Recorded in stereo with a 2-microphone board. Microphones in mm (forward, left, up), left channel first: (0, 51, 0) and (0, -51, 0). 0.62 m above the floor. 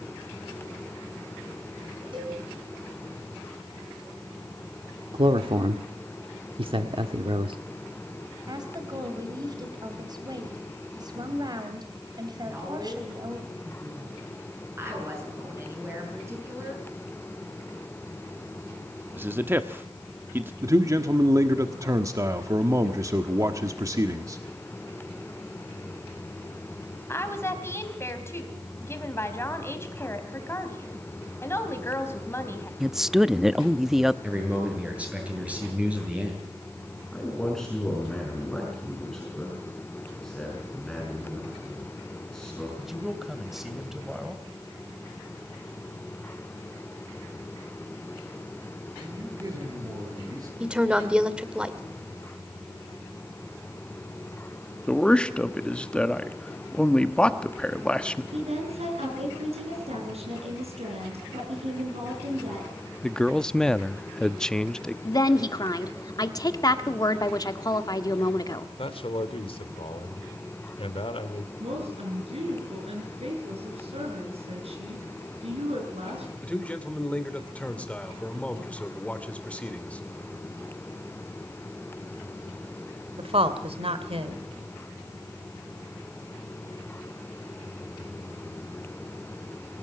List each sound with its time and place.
2.1 s a cowbell: 50° right (ahead or behind), 6 m
5.1 s a man speaking: 55° right (ahead or behind), 1.2 m
8.5 s a woman speaking: 40° right (ahead or behind), 3.5 m
12.5 s a woman speaking: 25° right (ahead or behind), 9.5 m
19.2 s a man speaking: 20° right (ahead or behind), 0.9 m
20.6 s a man speaking: 30° right (ahead or behind), 1.2 m
27.1 s a woman speaking: 25° left (ahead or behind), 3.5 m
32.8 s a woman speaking: 5° right (ahead or behind), 0.5 m
34.2 s a man speaking: 15° right (ahead or behind), 8 m
37.1 s a man speaking: 5° left (ahead or behind), 6 m
42.8 s a man speaking: 5° right (ahead or behind), 3.5 m
49.0 s a man speaking: 40° right (ahead or behind), 9.5 m
50.6 s a woman speaking: 10° right (ahead or behind), 1.7 m
54.9 s a man speaking: 10° left (ahead or behind), 1.2 m
58.3 s a woman speaking: 85° right, 8 m
63.0 s a man speaking: 5° left (ahead or behind), 0.6 m
65.0 s a woman speaking: 40° left (ahead or behind), 1.6 m
68.8 s a man speaking: 65° left (ahead or behind), 2 m
71.6 s a woman speaking: 75° right (ahead or behind), 7.5 m
76.4 s a man speaking: 15° left (ahead or behind), 2.5 m
83.2 s a woman speaking: 70° right (ahead or behind), 2 m